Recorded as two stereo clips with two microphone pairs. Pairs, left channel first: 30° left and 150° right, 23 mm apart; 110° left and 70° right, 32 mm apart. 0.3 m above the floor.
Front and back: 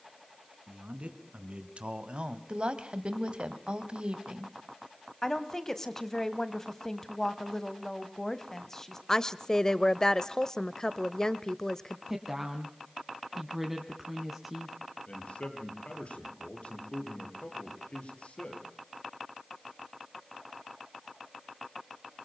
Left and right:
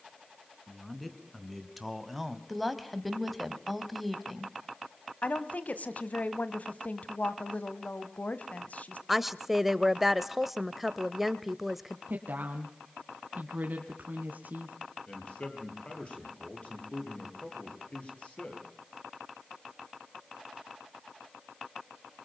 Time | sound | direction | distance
0.7 | a man speaking | 165° right | 4 m
2.5 | a woman speaking | 165° right | 2.5 m
5.2 | a woman speaking | 105° left | 1.6 m
9.1 | a woman speaking | 10° left | 0.9 m
12.1 | a woman speaking | 70° right | 2.5 m
15.1 | a man speaking | 60° left | 8.5 m